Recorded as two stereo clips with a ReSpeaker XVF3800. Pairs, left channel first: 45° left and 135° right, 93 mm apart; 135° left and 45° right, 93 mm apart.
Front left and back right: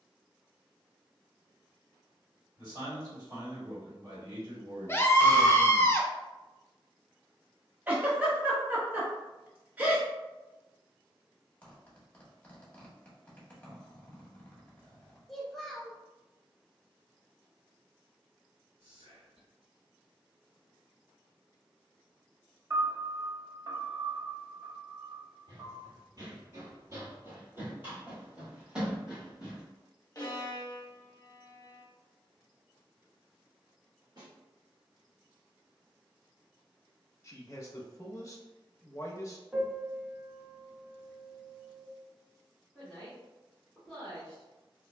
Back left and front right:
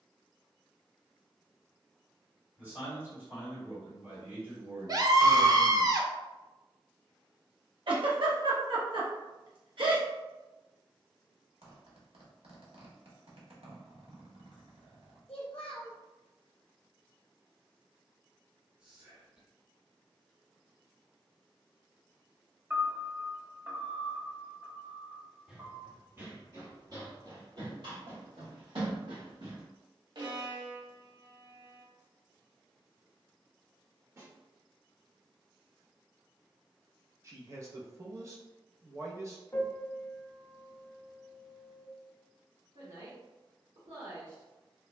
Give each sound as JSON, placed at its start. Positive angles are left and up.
{"t": 2.6, "sound": "a man speaking", "azimuth_deg": -105, "distance_m": 1.9}
{"t": 4.9, "sound": "a scream", "azimuth_deg": -10, "distance_m": 0.6}
{"t": 7.9, "sound": "a giggle", "azimuth_deg": -65, "distance_m": 0.8}
{"t": 11.6, "sound": "a zipper", "azimuth_deg": -30, "distance_m": 1.0}
{"t": 15.3, "sound": "a child speaking", "azimuth_deg": 135, "distance_m": 0.5}
{"t": 18.8, "sound": "whispering", "azimuth_deg": -120, "distance_m": 1.5}
{"t": 22.7, "sound": "a piano", "azimuth_deg": -100, "distance_m": 0.8}
{"t": 25.5, "sound": "running footsteps", "azimuth_deg": -120, "distance_m": 1.3}
{"t": 30.1, "sound": "a violin", "azimuth_deg": -10, "distance_m": 0.8}
{"t": 34.2, "sound": "a snare drum", "azimuth_deg": -95, "distance_m": 1.8}
{"t": 37.2, "sound": "a man speaking", "azimuth_deg": 0, "distance_m": 0.7}
{"t": 39.5, "sound": "a piano", "azimuth_deg": 165, "distance_m": 0.7}
{"t": 42.8, "sound": "a woman speaking", "azimuth_deg": -50, "distance_m": 1.4}